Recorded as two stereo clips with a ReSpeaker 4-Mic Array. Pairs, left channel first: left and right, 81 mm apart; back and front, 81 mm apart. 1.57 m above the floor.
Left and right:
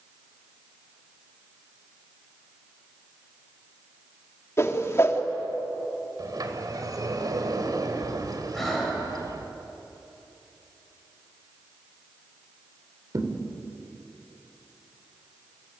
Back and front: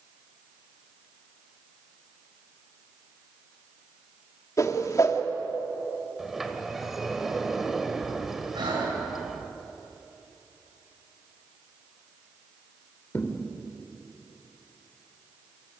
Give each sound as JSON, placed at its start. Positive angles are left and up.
{"t": 4.6, "sound": "a whoosh", "azimuth_deg": 140, "distance_m": 2.0}
{"t": 6.2, "sound": "a sliding door", "azimuth_deg": -85, "distance_m": 2.0}
{"t": 8.5, "sound": "breathing", "azimuth_deg": 5, "distance_m": 8.0}
{"t": 13.1, "sound": "a thud", "azimuth_deg": -125, "distance_m": 2.5}